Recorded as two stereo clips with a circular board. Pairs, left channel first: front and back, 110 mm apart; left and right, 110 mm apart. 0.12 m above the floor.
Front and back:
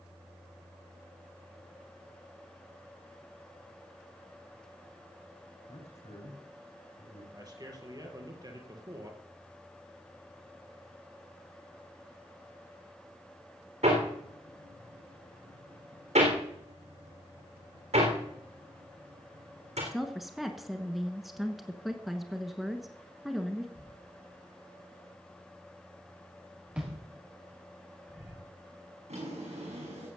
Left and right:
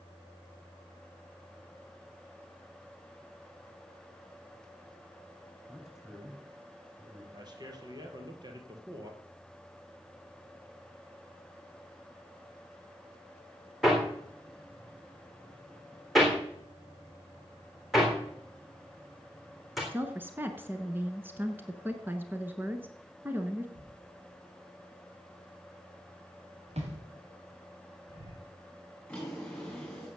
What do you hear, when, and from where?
5.7 s a man speaking: straight ahead, 5 m
7.3 s a man speaking: 135° right, 3 m
13.8 s hammering: straight behind, 4 m
19.9 s a woman speaking: 95° right, 1.1 m
23.8 s a thud: 100° right, 4.5 m
29.1 s a drawer: 175° left, 6 m